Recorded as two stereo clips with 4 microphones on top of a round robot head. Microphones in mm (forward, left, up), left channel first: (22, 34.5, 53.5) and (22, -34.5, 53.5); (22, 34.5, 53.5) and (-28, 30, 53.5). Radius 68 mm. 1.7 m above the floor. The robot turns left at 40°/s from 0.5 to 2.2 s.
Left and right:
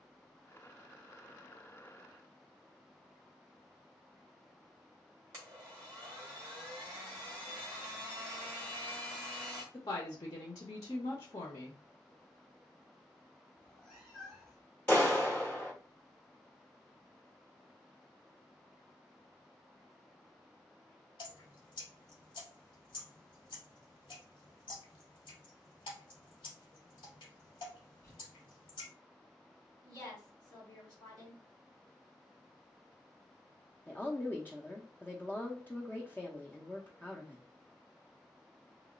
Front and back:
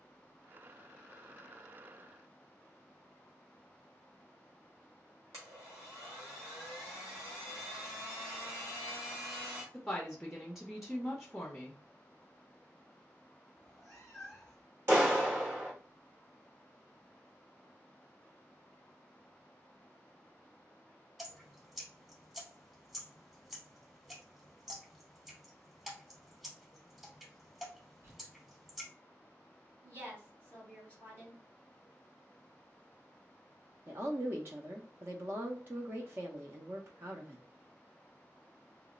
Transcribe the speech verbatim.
The bite is beginning to be too much for me. Yes, Sylvia responded. They all knew each other, but they belonged to a great family and were proud of it.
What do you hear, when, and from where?
5.3 s a blender: 145° right, 1.0 m
9.7 s a woman speaking: 95° left, 0.6 m
13.6 s a cat meowing: 60° right, 1.0 m
14.9 s a clap: 155° left, 2 m
21.2 s dripping: 100° left, 2 m
28.0 s crumpling: 150° left, 1.2 m
29.8 s a woman speaking: 140° left, 2.5 m
33.9 s a woman speaking: 160° left, 0.5 m